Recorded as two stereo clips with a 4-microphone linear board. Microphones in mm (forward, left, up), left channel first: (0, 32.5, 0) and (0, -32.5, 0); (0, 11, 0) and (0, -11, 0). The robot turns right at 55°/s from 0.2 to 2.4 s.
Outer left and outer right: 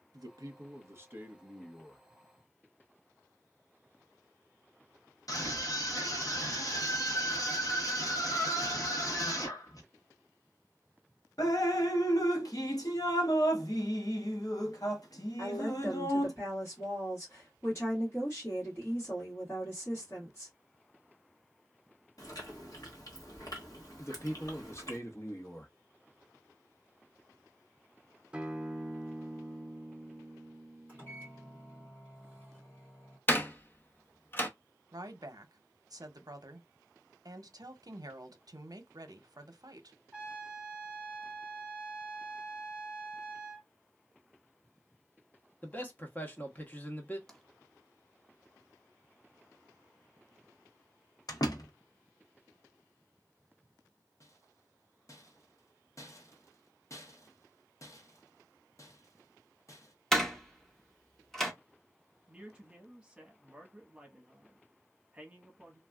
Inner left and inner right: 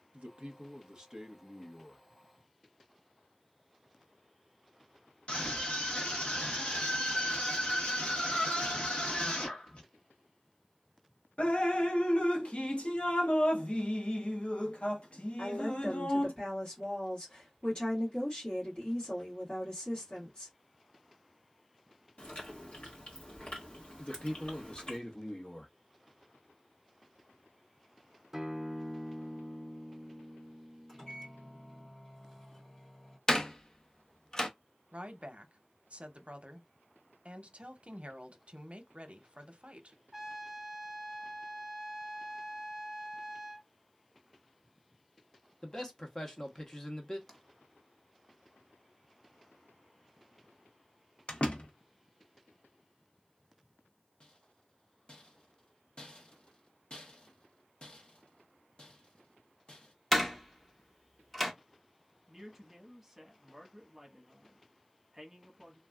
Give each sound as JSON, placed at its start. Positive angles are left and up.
{"t": 0.1, "sound": "a man speaking", "azimuth_deg": -85, "distance_m": 1.0}
{"t": 5.3, "sound": "a scream", "side_deg": 65, "distance_m": 1.0}
{"t": 11.4, "sound": "dripping", "side_deg": 70, "distance_m": 0.7}
{"t": 15.4, "sound": "a woman speaking", "side_deg": 35, "distance_m": 1.7}
{"t": 22.2, "sound": "chewing", "side_deg": 65, "distance_m": 1.3}
{"t": 24.0, "sound": "a man speaking", "side_deg": 45, "distance_m": 0.9}
{"t": 28.3, "sound": "a guitar", "side_deg": -15, "distance_m": 0.6}
{"t": 30.9, "sound": "a microwave", "side_deg": 25, "distance_m": 2.0}
{"t": 33.3, "sound": "a door slam", "side_deg": 30, "distance_m": 0.6}
{"t": 34.9, "sound": "a woman speaking", "side_deg": -75, "distance_m": 0.7}
{"t": 40.1, "sound": "a trumpet", "side_deg": -15, "distance_m": 1.2}
{"t": 45.6, "sound": "a man speaking", "side_deg": 25, "distance_m": 0.9}
{"t": 47.3, "sound": "tapping", "side_deg": 10, "distance_m": 1.0}
{"t": 51.3, "sound": "a door slam", "side_deg": 80, "distance_m": 0.7}
{"t": 54.2, "sound": "a rattle", "side_deg": 50, "distance_m": 0.8}
{"t": 60.1, "sound": "a door slam", "side_deg": 5, "distance_m": 0.8}
{"t": 62.3, "sound": "a man speaking", "side_deg": -15, "distance_m": 1.2}